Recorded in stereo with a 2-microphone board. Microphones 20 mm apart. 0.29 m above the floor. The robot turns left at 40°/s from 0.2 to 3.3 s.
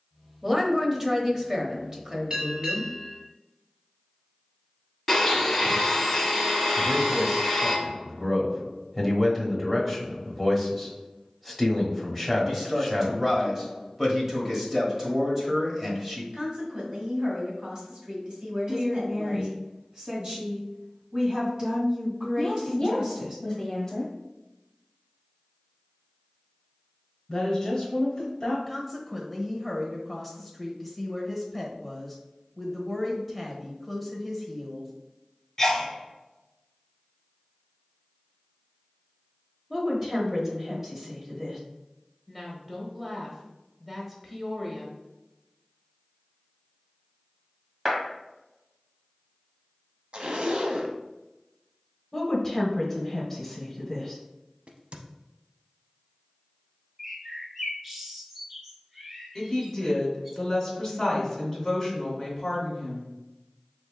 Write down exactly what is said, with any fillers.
"Well, I'm going to try the experiment," declared the Boolooroo. The Grove Boys stopped at the grove, and he went in the direction of the voices, stealing from shadow to shadow. He started to rise, but he took a step towards her, and she... Consequently, he hurried across the street to see where his pet was. "Dear Mary," said she, "we have done you great yes, injustice," yes, was the answer. That is just one of the thou- Consequently, he hurried across the street to see where his pet was, with the worried Tabby close at his heels. What would Temperance and Hepsy say to this? Now don't laugh. That's Peoria. What would Temperance and Hepsy say to this? If he did, the less precise and devotional may pardon him.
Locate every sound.
0.4 s a woman speaking: 5° right (ahead or behind), 0.9 m; by 2.9 s 25° right (ahead or behind), 0.9 m
2.3 s a bell: 120° right, 1.3 m; by 3.2 s 155° right, 1.3 m
5.1 s a blender: 5° right (ahead or behind), 1.4 m
6.8 s a man speaking: 10° right (ahead or behind), 1.2 m
12.5 s a man speaking: 20° right (ahead or behind), 1.2 m
16.3 s a woman speaking: 45° right (ahead or behind), 1.7 m
18.7 s a woman speaking: 50° right (ahead or behind), 1.8 m
22.4 s a woman speaking: 15° left (ahead or behind), 1.7 m
27.3 s a woman speaking: 20° left (ahead or behind), 1.3 m
28.7 s a woman speaking: 5° left (ahead or behind), 1.0 m
35.6 s a sneeze: 25° left (ahead or behind), 1.0 m
39.7 s a woman speaking: 20° right (ahead or behind), 1.1 m
42.3 s a woman speaking: 5° right (ahead or behind), 1.1 m
47.9 s a clap: 30° right (ahead or behind), 1.7 m
50.1 s a zipper: 60° right (ahead or behind), 0.7 m
52.1 s a woman speaking: 20° left (ahead or behind), 1.0 m
54.7 s a crack: 70° right (ahead or behind), 0.6 m
57.0 s a bird: 20° right (ahead or behind), 0.8 m
59.4 s a woman speaking: 5° left (ahead or behind), 1.9 m